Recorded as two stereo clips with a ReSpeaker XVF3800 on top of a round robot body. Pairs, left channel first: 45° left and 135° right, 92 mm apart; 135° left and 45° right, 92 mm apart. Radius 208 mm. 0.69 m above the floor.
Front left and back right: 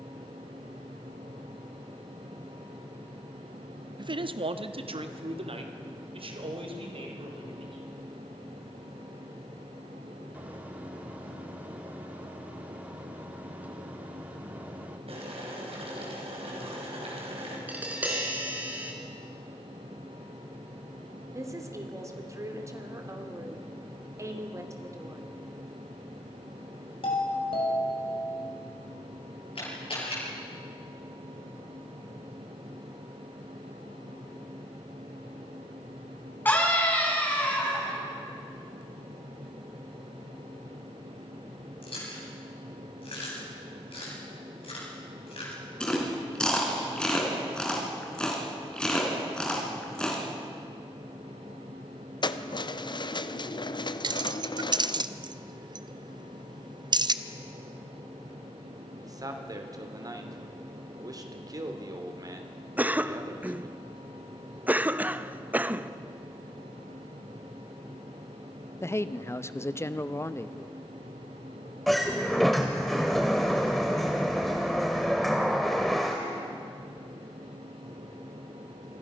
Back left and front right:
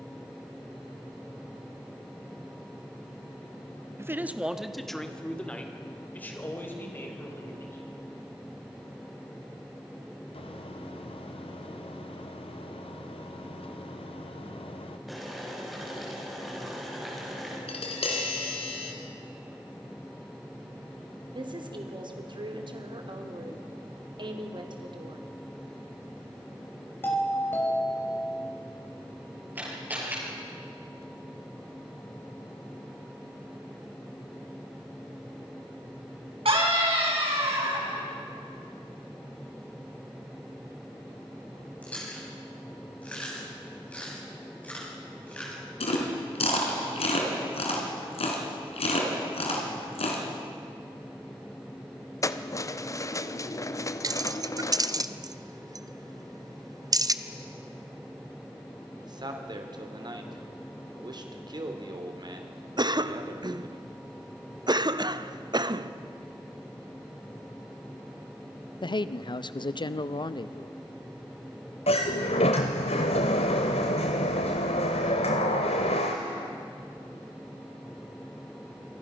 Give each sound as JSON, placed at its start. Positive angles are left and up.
{"t": 4.0, "sound": "a man speaking", "azimuth_deg": -105, "distance_m": 1.2}
{"t": 10.3, "sound": "a microwave", "azimuth_deg": 150, "distance_m": 1.6}
{"t": 15.1, "sound": "boiling", "azimuth_deg": -135, "distance_m": 5.5}
{"t": 17.7, "sound": "tapping", "azimuth_deg": 150, "distance_m": 3.0}
{"t": 21.3, "sound": "a woman speaking", "azimuth_deg": -80, "distance_m": 3.0}
{"t": 27.0, "sound": "a doorbell", "azimuth_deg": 65, "distance_m": 6.0}
{"t": 29.6, "sound": "a camera shutter", "azimuth_deg": 25, "distance_m": 8.5}
{"t": 36.5, "sound": "a scream", "azimuth_deg": -25, "distance_m": 7.0}
{"t": 41.8, "sound": "chewing", "azimuth_deg": 60, "distance_m": 7.5}
{"t": 45.8, "sound": "chewing", "azimuth_deg": 125, "distance_m": 4.0}
{"t": 52.2, "sound": "keys jangling", "azimuth_deg": 80, "distance_m": 1.0}
{"t": 54.0, "sound": "keys jangling", "azimuth_deg": -95, "distance_m": 0.7}
{"t": 59.0, "sound": "a man speaking", "azimuth_deg": -85, "distance_m": 3.0}
{"t": 62.8, "sound": "a cough", "azimuth_deg": -65, "distance_m": 1.1}
{"t": 68.8, "sound": "a man speaking", "azimuth_deg": 105, "distance_m": 0.9}
{"t": 71.9, "sound": "a sliding door", "azimuth_deg": 135, "distance_m": 0.5}